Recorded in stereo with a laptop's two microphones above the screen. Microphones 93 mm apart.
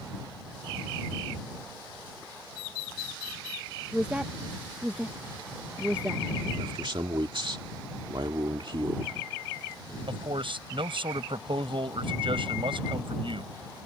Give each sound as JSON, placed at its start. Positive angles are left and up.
{"t": 3.9, "sound": "a woman speaking", "side_deg": -15}
{"t": 6.6, "sound": "a man speaking", "side_deg": -60}
{"t": 10.1, "sound": "a man speaking", "side_deg": -70}